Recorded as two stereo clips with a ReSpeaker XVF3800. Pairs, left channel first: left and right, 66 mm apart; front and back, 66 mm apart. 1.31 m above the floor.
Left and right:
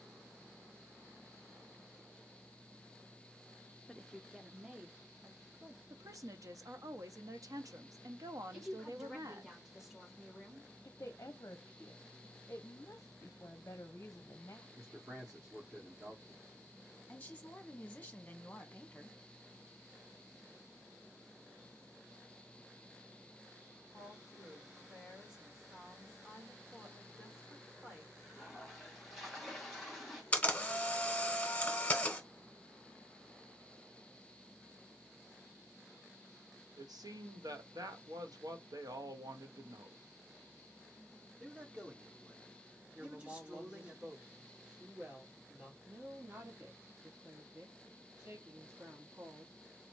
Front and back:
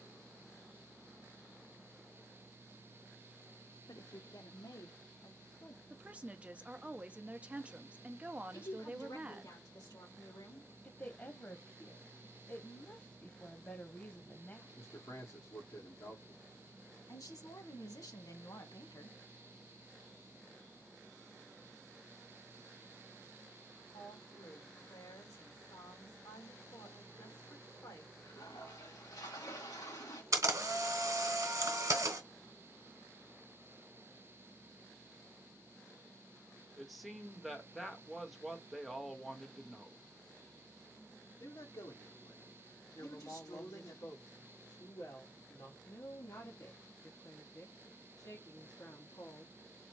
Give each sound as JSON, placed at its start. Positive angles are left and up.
{"t": 3.9, "sound": "a woman speaking", "azimuth_deg": 10, "distance_m": 0.7}
{"t": 5.9, "sound": "a woman speaking", "azimuth_deg": -110, "distance_m": 0.7}
{"t": 8.5, "sound": "a woman speaking", "azimuth_deg": -5, "distance_m": 1.8}
{"t": 10.8, "sound": "a woman speaking", "azimuth_deg": 50, "distance_m": 0.7}
{"t": 14.8, "sound": "a man speaking", "azimuth_deg": -20, "distance_m": 1.9}
{"t": 17.1, "sound": "a woman speaking", "azimuth_deg": 25, "distance_m": 1.3}
{"t": 23.9, "sound": "a woman speaking", "azimuth_deg": -10, "distance_m": 2.0}
{"t": 28.2, "sound": "a toilet flushing", "azimuth_deg": 5, "distance_m": 2.0}
{"t": 30.3, "sound": "a camera shutter", "azimuth_deg": 155, "distance_m": 1.0}
{"t": 36.8, "sound": "a man speaking", "azimuth_deg": -85, "distance_m": 1.2}
{"t": 41.4, "sound": "a man speaking", "azimuth_deg": -15, "distance_m": 1.9}
{"t": 42.9, "sound": "a woman speaking", "azimuth_deg": -15, "distance_m": 2.0}
{"t": 45.9, "sound": "a woman speaking", "azimuth_deg": -30, "distance_m": 1.0}